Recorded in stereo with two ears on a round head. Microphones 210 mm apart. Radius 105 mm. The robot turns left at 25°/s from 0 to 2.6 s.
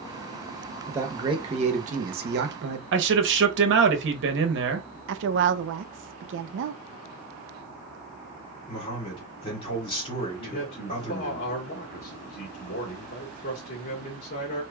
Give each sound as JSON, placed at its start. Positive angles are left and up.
{"t": 0.9, "sound": "a man speaking", "azimuth_deg": -10, "distance_m": 0.9}
{"t": 2.9, "sound": "a man speaking", "side_deg": -55, "distance_m": 1.0}
{"t": 5.1, "sound": "a woman speaking", "side_deg": -50, "distance_m": 0.5}
{"t": 8.7, "sound": "a man speaking", "side_deg": 25, "distance_m": 2.5}
{"t": 10.4, "sound": "a man speaking", "side_deg": 50, "distance_m": 1.2}